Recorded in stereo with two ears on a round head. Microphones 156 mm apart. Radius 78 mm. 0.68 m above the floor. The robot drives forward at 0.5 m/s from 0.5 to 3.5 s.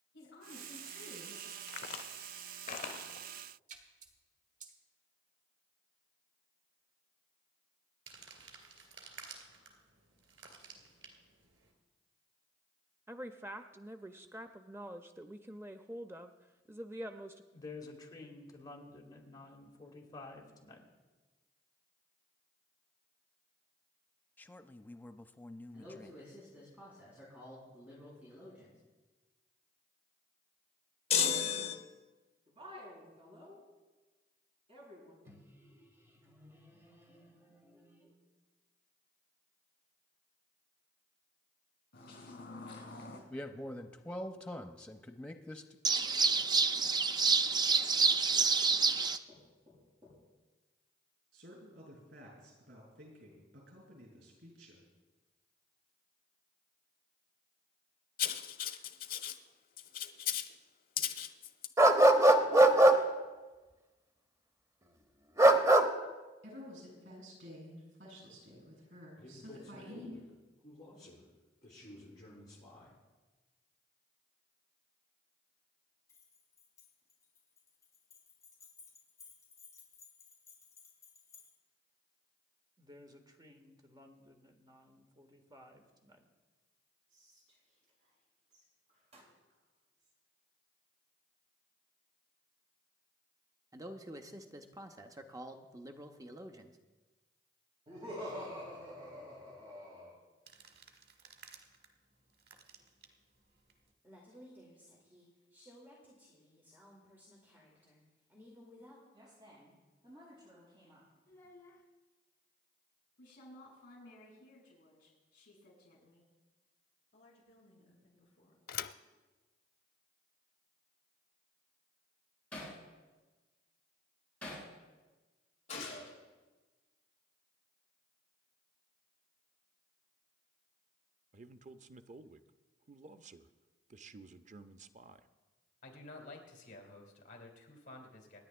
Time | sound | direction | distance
0.1 | a woman speaking | 80° left | 3.5 m
1.7 | a crack | 70° left (ahead or behind) | 1.2 m
3.7 | a splash | 45° right (ahead or behind) | 1.5 m
8.1 | crumpling | 80° right | 3 m
13.1 | a woman speaking | 15° right (ahead or behind) | 0.5 m
17.5 | a woman speaking | 25° left (ahead or behind) | 2.5 m
24.4 | a man speaking | 10° left (ahead or behind) | 0.5 m
25.7 | a man speaking | 10° right (ahead or behind) | 5 m
31.1 | a chime | 35° left (ahead or behind) | 1.2 m
32.5 | a woman speaking | 35° right (ahead or behind) | 8.5 m
35.2 | a microwave | 15° right (ahead or behind) | 2.5 m
41.9 | footsteps | 60° left (ahead or behind) | 5.5 m
43.3 | a man speaking | 5° left (ahead or behind) | 0.7 m
45.9 | a bird | 25° right (ahead or behind) | 0.5 m
49.3 | knocking | 25° right (ahead or behind) | 9 m
51.3 | a man speaking | 70° right (ahead or behind) | 7 m
58.2 | writing | 55° left (ahead or behind) | 0.9 m
61.8 | a dog barking | 20° right (ahead or behind) | 1.0 m
66.4 | a woman speaking | 75° right (ahead or behind) | 7 m
69.2 | a man speaking | 20° left (ahead or behind) | 8.5 m
76.1 | keys jangling | 20° left (ahead or behind) | 4 m
82.8 | a woman speaking | 25° right (ahead or behind) | 1.8 m
87.1 | whispering | 50° right (ahead or behind) | 7 m
89.1 | a pop | 40° right (ahead or behind) | 3 m
93.7 | a man speaking | 20° right (ahead or behind) | 0.8 m
97.9 | laughter | 35° right (ahead or behind) | 4 m
100.5 | crumpling | 60° right (ahead or behind) | 1.6 m
104.0 | a woman speaking | 10° right (ahead or behind) | 2.5 m
109.1 | a woman speaking | 30° right (ahead or behind) | 5.5 m
111.3 | a child speaking | 15° left (ahead or behind) | 3 m
113.2 | a woman speaking | 55° left (ahead or behind) | 8 m
117.1 | a woman speaking | 40° left (ahead or behind) | 9.5 m
118.7 | a thud | 55° left (ahead or behind) | 0.5 m
122.5 | hammering | 10° left (ahead or behind) | 5 m
125.7 | a gunshot | 40° left (ahead or behind) | 9 m
131.3 | a man speaking | 40° right (ahead or behind) | 0.6 m
135.8 | a man speaking | 50° left (ahead or behind) | 3 m